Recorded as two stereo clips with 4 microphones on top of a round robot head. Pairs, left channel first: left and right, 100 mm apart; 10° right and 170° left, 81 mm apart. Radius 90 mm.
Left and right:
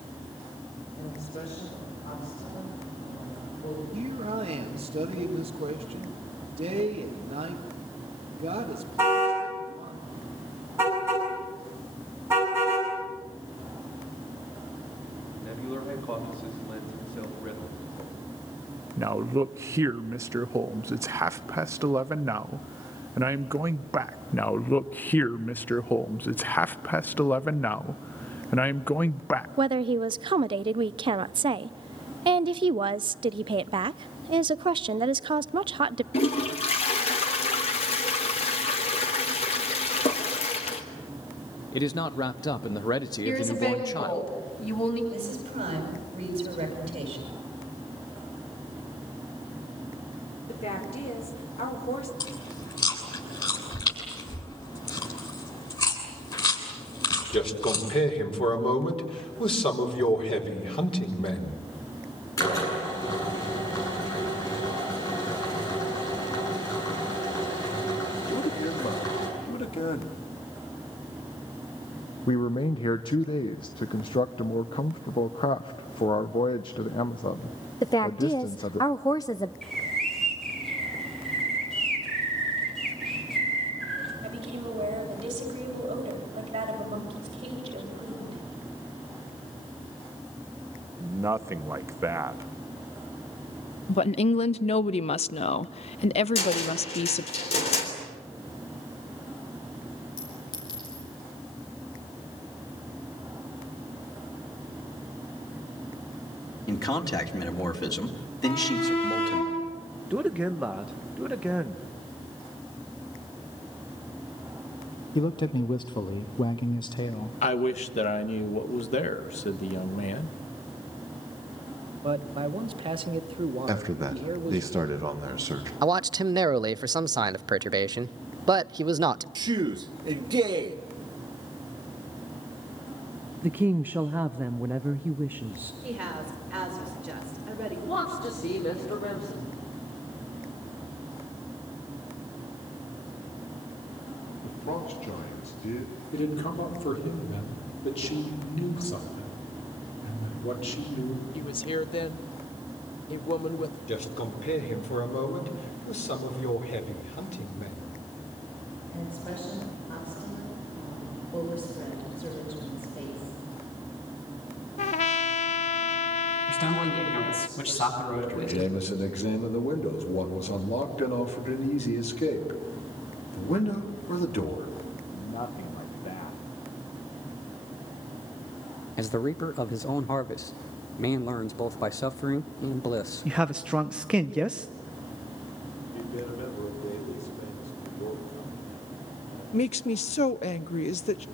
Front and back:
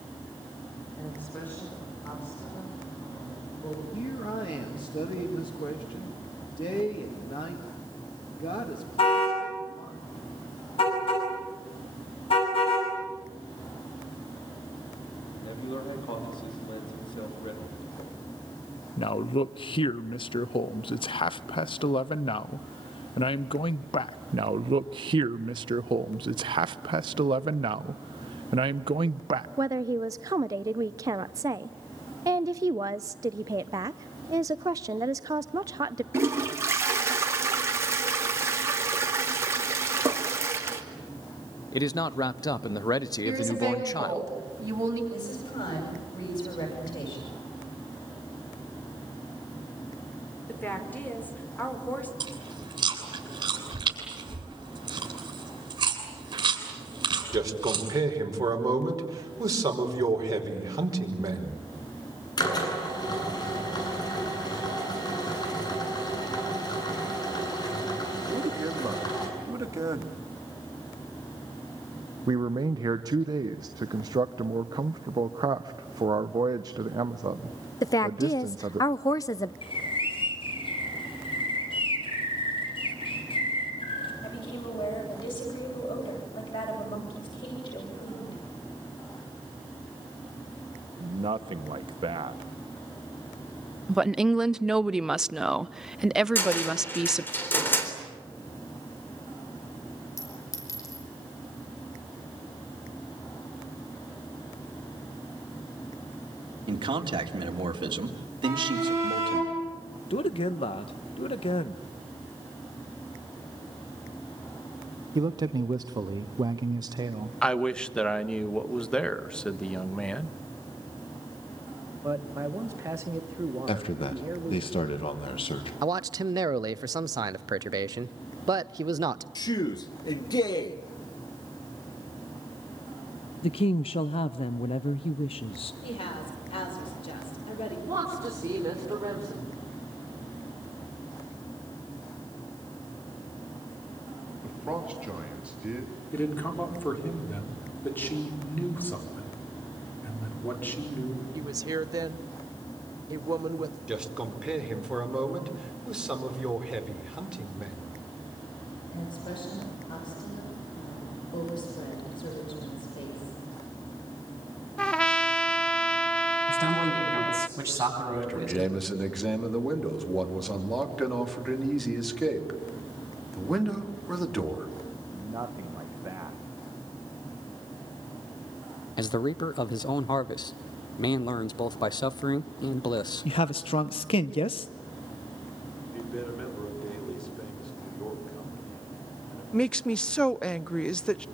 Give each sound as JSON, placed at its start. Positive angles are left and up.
{"t": 1.0, "sound": "a woman speaking", "azimuth_deg": 60, "distance_m": 5.0}
{"t": 3.9, "sound": "a man speaking", "azimuth_deg": -50, "distance_m": 2.0}
{"t": 9.0, "sound": "a car horn", "azimuth_deg": -20, "distance_m": 8.5}
{"t": 15.3, "sound": "a man speaking", "azimuth_deg": 10, "distance_m": 4.0}
{"t": 19.0, "sound": "a man speaking", "azimuth_deg": -25, "distance_m": 0.7}
{"t": 24.3, "sound": "a man speaking", "azimuth_deg": 160, "distance_m": 0.6}
{"t": 29.6, "sound": "a woman speaking", "azimuth_deg": -130, "distance_m": 0.6}
{"t": 36.1, "sound": "a toilet flushing", "azimuth_deg": 110, "distance_m": 2.5}
{"t": 41.7, "sound": "a man speaking", "azimuth_deg": 35, "distance_m": 0.9}
{"t": 43.2, "sound": "a woman speaking", "azimuth_deg": 120, "distance_m": 8.5}
{"t": 45.1, "sound": "a woman speaking", "azimuth_deg": -50, "distance_m": 9.0}
{"t": 50.5, "sound": "a woman speaking", "azimuth_deg": 60, "distance_m": 5.0}
{"t": 52.2, "sound": "chewing", "azimuth_deg": 135, "distance_m": 7.5}
{"t": 57.3, "sound": "a man speaking", "azimuth_deg": 125, "distance_m": 5.0}
{"t": 62.4, "sound": "a drill", "azimuth_deg": 25, "distance_m": 8.0}
{"t": 68.3, "sound": "a man speaking", "azimuth_deg": 120, "distance_m": 2.5}
{"t": 72.3, "sound": "a man speaking", "azimuth_deg": 130, "distance_m": 0.8}
{"t": 77.8, "sound": "a woman speaking", "azimuth_deg": 25, "distance_m": 0.5}
{"t": 79.6, "sound": "a bird", "azimuth_deg": 0, "distance_m": 4.5}
{"t": 84.2, "sound": "a woman speaking", "azimuth_deg": -45, "distance_m": 9.0}
{"t": 91.0, "sound": "a man speaking", "azimuth_deg": -155, "distance_m": 1.3}
{"t": 93.9, "sound": "a woman speaking", "azimuth_deg": 85, "distance_m": 0.7}
{"t": 96.3, "sound": "a cupboard door", "azimuth_deg": 55, "distance_m": 3.5}
{"t": 100.2, "sound": "a clink", "azimuth_deg": 40, "distance_m": 5.5}
{"t": 106.7, "sound": "a man speaking", "azimuth_deg": 145, "distance_m": 3.0}
{"t": 108.4, "sound": "a shout", "azimuth_deg": 115, "distance_m": 8.5}
{"t": 110.1, "sound": "a man speaking", "azimuth_deg": -10, "distance_m": 1.1}
{"t": 115.2, "sound": "a man speaking", "azimuth_deg": 130, "distance_m": 0.9}
{"t": 117.4, "sound": "a man speaking", "azimuth_deg": 70, "distance_m": 1.5}
{"t": 122.0, "sound": "a man speaking", "azimuth_deg": -125, "distance_m": 1.4}
{"t": 123.7, "sound": "a man speaking", "azimuth_deg": -25, "distance_m": 1.7}
{"t": 125.8, "sound": "a man speaking", "azimuth_deg": -140, "distance_m": 0.5}
{"t": 129.3, "sound": "a man speaking", "azimuth_deg": -45, "distance_m": 0.8}
{"t": 133.4, "sound": "a woman speaking", "azimuth_deg": -15, "distance_m": 0.6}
{"t": 135.8, "sound": "a woman speaking", "azimuth_deg": -10, "distance_m": 6.0}
{"t": 137.9, "sound": "a woman speaking", "azimuth_deg": 115, "distance_m": 4.5}
{"t": 144.3, "sound": "a man speaking", "azimuth_deg": 95, "distance_m": 2.5}
{"t": 146.1, "sound": "a man speaking", "azimuth_deg": 60, "distance_m": 5.5}
{"t": 151.3, "sound": "a woman speaking", "azimuth_deg": 125, "distance_m": 1.3}
{"t": 153.9, "sound": "a man speaking", "azimuth_deg": 90, "distance_m": 4.0}
{"t": 158.9, "sound": "a woman speaking", "azimuth_deg": 15, "distance_m": 6.5}
{"t": 164.8, "sound": "a trumpet", "azimuth_deg": 70, "distance_m": 0.5}
{"t": 166.5, "sound": "a man speaking", "azimuth_deg": 110, "distance_m": 9.0}
{"t": 168.1, "sound": "a man speaking", "azimuth_deg": 80, "distance_m": 4.5}
{"t": 175.1, "sound": "a man speaking", "azimuth_deg": 115, "distance_m": 2.0}
{"t": 179.0, "sound": "a man speaking", "azimuth_deg": 25, "distance_m": 0.6}
{"t": 183.2, "sound": "a man speaking", "azimuth_deg": -5, "distance_m": 0.8}
{"t": 185.9, "sound": "a man speaking", "azimuth_deg": 70, "distance_m": 5.0}
{"t": 189.5, "sound": "a woman speaking", "azimuth_deg": 70, "distance_m": 0.7}